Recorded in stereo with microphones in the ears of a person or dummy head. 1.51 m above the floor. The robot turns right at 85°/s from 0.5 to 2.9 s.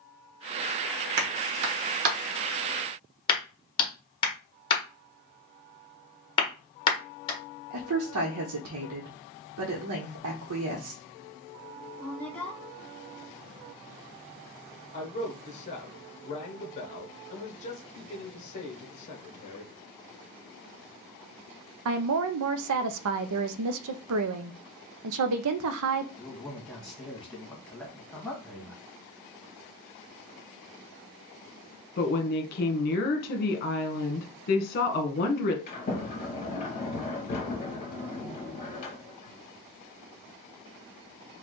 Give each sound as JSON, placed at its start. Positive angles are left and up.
{"t": 1.2, "sound": "a clap", "side_deg": -60, "distance_m": 1.6}
{"t": 7.7, "sound": "a woman speaking", "side_deg": -80, "distance_m": 1.1}
{"t": 12.0, "sound": "a woman speaking", "side_deg": 5, "distance_m": 1.9}
{"t": 14.9, "sound": "a man speaking", "side_deg": 35, "distance_m": 1.2}
{"t": 21.9, "sound": "a woman speaking", "side_deg": -80, "distance_m": 0.6}
{"t": 26.2, "sound": "a man speaking", "side_deg": 0, "distance_m": 1.6}
{"t": 32.0, "sound": "a woman speaking", "side_deg": 50, "distance_m": 1.5}
{"t": 35.7, "sound": "a sliding door", "side_deg": 40, "distance_m": 2.5}